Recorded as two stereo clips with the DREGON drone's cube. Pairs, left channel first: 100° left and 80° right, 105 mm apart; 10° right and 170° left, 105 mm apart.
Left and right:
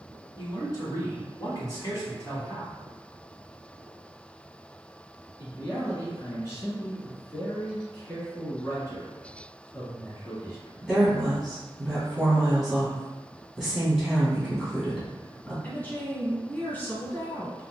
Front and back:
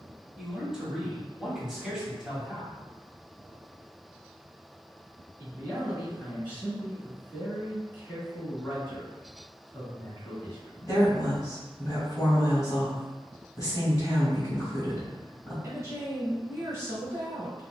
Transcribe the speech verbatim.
You learn to read, one can scarcely tell how. In reality, I am simply a very careful writer of natural history. There it was, about four miles off. The same town, he concluded. Uh, Emma Jane, we are sold out.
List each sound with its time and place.
0.4 s a man speaking: 85° left, 1.8 m
5.4 s a man speaking: 50° left, 2.0 m
10.8 s a woman speaking: 5° left, 1.8 m
15.6 s a woman speaking: 150° left, 1.0 m